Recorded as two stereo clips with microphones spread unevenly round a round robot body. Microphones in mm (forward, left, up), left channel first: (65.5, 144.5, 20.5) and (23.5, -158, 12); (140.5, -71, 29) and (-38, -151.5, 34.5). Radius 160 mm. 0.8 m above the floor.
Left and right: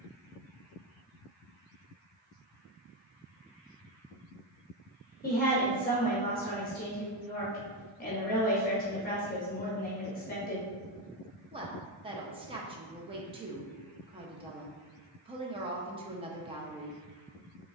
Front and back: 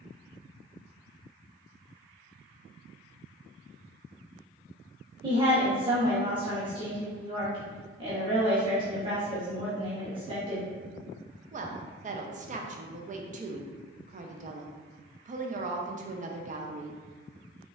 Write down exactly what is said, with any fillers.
He had, in some way, lost on exchange in New York, and the railway fare to Nebraska was more than they had expected. Well, that old statue will wait too, cried Adela, pulling her off into another gallery.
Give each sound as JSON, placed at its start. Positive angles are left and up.
{"t": 5.2, "sound": "a woman speaking", "azimuth_deg": 140, "distance_m": 1.1}
{"t": 11.5, "sound": "a woman speaking", "azimuth_deg": -155, "distance_m": 0.5}